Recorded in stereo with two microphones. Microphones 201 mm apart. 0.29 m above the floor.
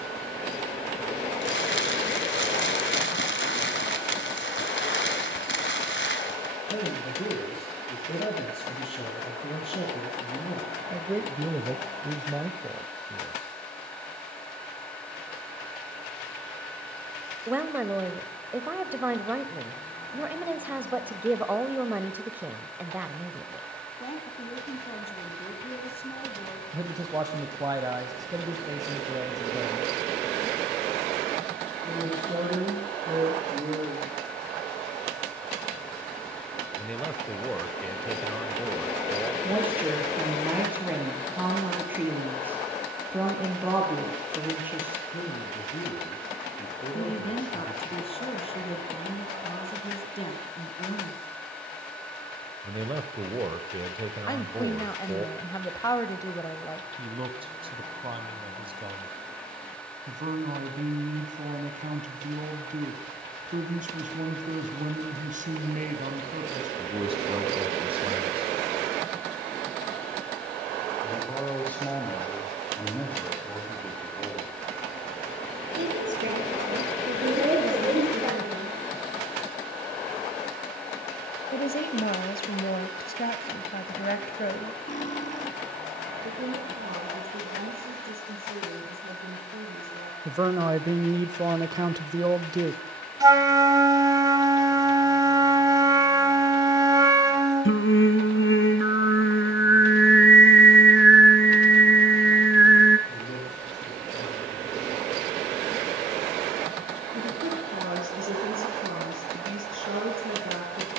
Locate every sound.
1.4 s crumpling: 65° left (ahead or behind), 1.6 m
6.7 s a man speaking: 30° left (ahead or behind), 7 m
10.9 s a man speaking: 10° right (ahead or behind), 1.3 m
17.5 s a woman speaking: 10° right (ahead or behind), 1.4 m
24.0 s a woman speaking: 30° left (ahead or behind), 3 m
26.7 s a man speaking: 20° right (ahead or behind), 1.4 m
31.9 s a woman speaking: 25° right (ahead or behind), 8 m
36.8 s a man speaking: 5° left (ahead or behind), 0.9 m
39.4 s a woman speaking: 10° right (ahead or behind), 6 m
45.1 s a man speaking: 40° left (ahead or behind), 4.5 m
46.9 s a woman speaking: 30° left (ahead or behind), 4 m
52.6 s a man speaking: 25° right (ahead or behind), 1.4 m
54.3 s a woman speaking: 20° left (ahead or behind), 1.4 m
57.0 s a man speaking: 25° right (ahead or behind), 1.5 m
60.1 s a man speaking: 40° right (ahead or behind), 3 m
66.8 s a man speaking: 25° right (ahead or behind), 4.5 m
71.0 s a man speaking: 10° left (ahead or behind), 8 m
75.8 s a woman speaking: 65° right (ahead or behind), 7.5 m
77.2 s a woman speaking: 30° right (ahead or behind), 7.5 m
81.5 s a woman speaking: 45° left (ahead or behind), 1.7 m
84.9 s cutlery clinking: 40° left (ahead or behind), 1.5 m
86.2 s a woman speaking: 80° right, 6.5 m
90.2 s a man speaking: 20° right (ahead or behind), 0.9 m
93.2 s a flute: 15° right (ahead or behind), 1.4 m
97.7 s singing: 75° left (ahead or behind), 1.4 m
103.1 s a man speaking: 60° left (ahead or behind), 8 m
107.1 s a woman speaking: 80° right, 6.5 m